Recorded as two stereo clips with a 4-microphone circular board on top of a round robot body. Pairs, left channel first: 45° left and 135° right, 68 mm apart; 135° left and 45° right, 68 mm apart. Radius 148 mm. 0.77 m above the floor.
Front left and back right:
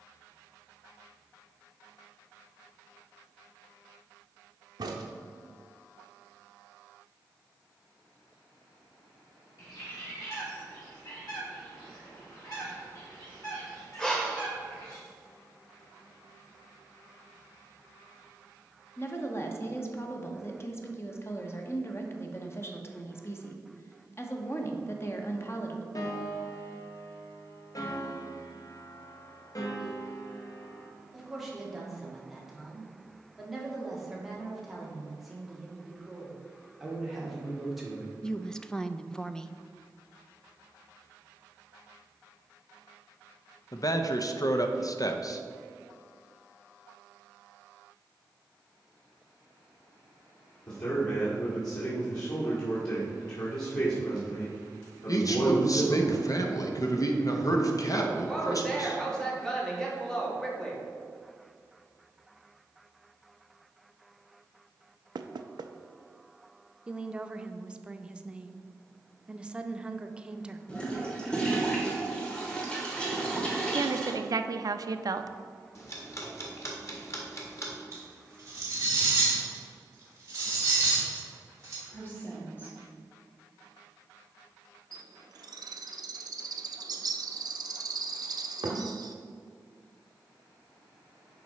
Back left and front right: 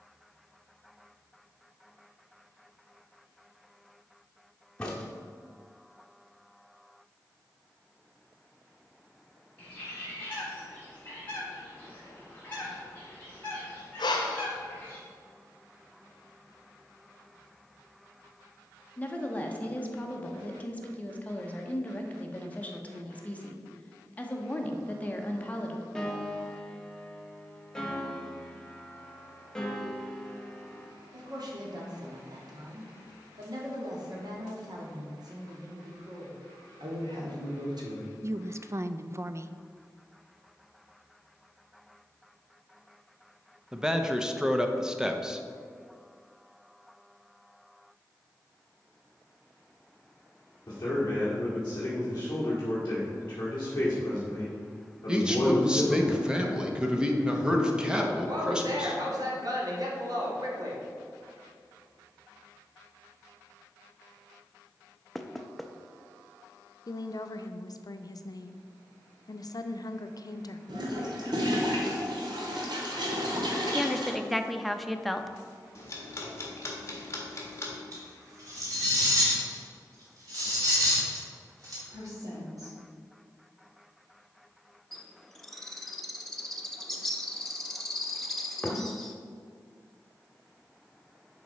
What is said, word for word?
Nevertheless, it is probable that conspicuous colors are indirectly beneficial to any species, as a warning that they are unpalatable. Of course she had done so at that time, but nevertheless her manner of telling them seemed to him to be cruel. I would have a good look to it. You must find them for me. The badger strode up the steps. The third man, who had been sitting with his shoulder toward Dick, turned his face presently. Each from the snake family could have eaten a herd of cattle at Whoa, Christmas. There! How's that gunny? Get below, quickly! He leaned over him, whispering his name, and a sudden hunger came to her. He understood exactly how she had felt. How sad.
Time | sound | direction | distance
4.8 | a crack | 150° right | 0.7 m
9.6 | a bird | 65° left | 3 m
14.0 | breathing | 125° left | 0.9 m
19.0 | a woman speaking | 75° left | 1.2 m
25.9 | a piano | 55° left | 1.3 m
31.1 | a woman speaking | 50° right | 2 m
36.8 | a man speaking | 45° right | 2 m
38.2 | a woman speaking | 30° right | 0.5 m
43.7 | a man speaking | 35° left | 0.8 m
50.7 | a man speaking | 75° left | 2.0 m
55.1 | a man speaking | 30° left | 1.3 m
58.3 | a woman speaking | 35° right | 2.5 m
65.2 | knocking | 140° right | 0.5 m
66.9 | a woman speaking | 150° left | 0.7 m
70.7 | a toilet flushing | 30° right | 1.1 m
73.7 | a woman speaking | 135° right | 0.7 m
75.8 | ticking | 85° left | 1.6 m
77.9 | cutlery clinking | 85° right | 2.5 m
81.9 | a woman speaking | 15° right | 2.5 m
84.9 | a bird | 140° right | 0.9 m
88.6 | a thud | 150° right | 0.7 m